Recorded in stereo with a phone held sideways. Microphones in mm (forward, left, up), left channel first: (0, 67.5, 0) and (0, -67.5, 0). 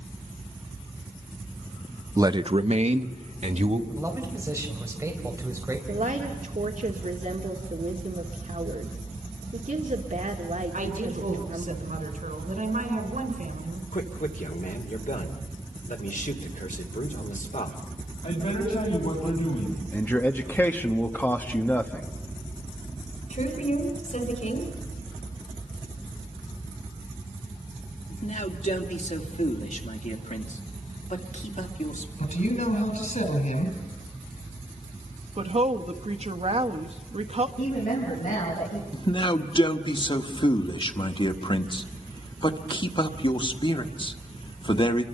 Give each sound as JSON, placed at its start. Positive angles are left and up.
{"t": 2.2, "sound": "a man speaking", "side_deg": -25, "distance_m": 0.6}
{"t": 3.9, "sound": "a man speaking", "side_deg": -20, "distance_m": 4.5}
{"t": 5.9, "sound": "a woman speaking", "side_deg": -75, "distance_m": 1.8}
{"t": 10.7, "sound": "a woman speaking", "side_deg": -80, "distance_m": 4.0}
{"t": 13.9, "sound": "a man speaking", "side_deg": 75, "distance_m": 2.5}
{"t": 18.2, "sound": "a man speaking", "side_deg": 85, "distance_m": 4.5}
{"t": 19.9, "sound": "a man speaking", "side_deg": 15, "distance_m": 1.3}
{"t": 23.3, "sound": "a woman speaking", "side_deg": 65, "distance_m": 4.0}
{"t": 28.1, "sound": "a man speaking", "side_deg": 65, "distance_m": 2.5}
{"t": 32.2, "sound": "a man speaking", "side_deg": 70, "distance_m": 4.5}
{"t": 35.4, "sound": "a woman speaking", "side_deg": -55, "distance_m": 1.3}
{"t": 37.6, "sound": "a woman speaking", "side_deg": 80, "distance_m": 5.0}
{"t": 38.9, "sound": "a man speaking", "side_deg": 40, "distance_m": 1.3}